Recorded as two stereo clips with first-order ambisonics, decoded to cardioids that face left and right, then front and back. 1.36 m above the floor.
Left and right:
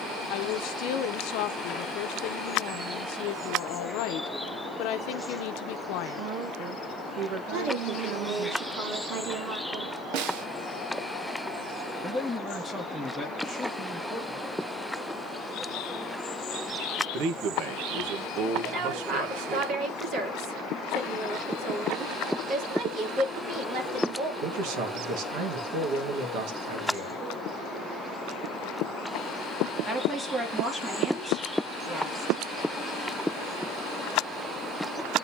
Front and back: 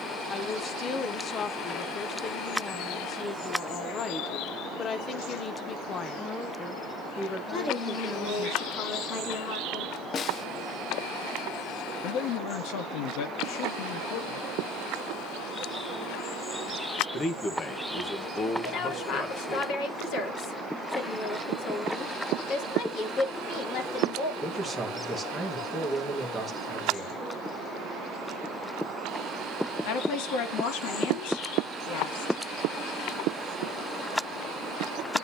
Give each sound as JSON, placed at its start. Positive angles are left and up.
{"t": 0.3, "sound": "a woman speaking", "azimuth_deg": 65, "distance_m": 0.8}
{"t": 6.2, "sound": "a woman speaking", "azimuth_deg": -70, "distance_m": 1.2}
{"t": 7.5, "sound": "a woman speaking", "azimuth_deg": -50, "distance_m": 4.5}
{"t": 10.1, "sound": "a snare drum", "azimuth_deg": -65, "distance_m": 0.7}
{"t": 12.0, "sound": "a man speaking", "azimuth_deg": 0, "distance_m": 1.3}
{"t": 17.1, "sound": "a man speaking", "azimuth_deg": -70, "distance_m": 1.3}
{"t": 18.6, "sound": "a woman speaking", "azimuth_deg": -45, "distance_m": 3.0}
{"t": 24.4, "sound": "a man speaking", "azimuth_deg": -95, "distance_m": 1.7}
{"t": 29.9, "sound": "a woman speaking", "azimuth_deg": -10, "distance_m": 2.0}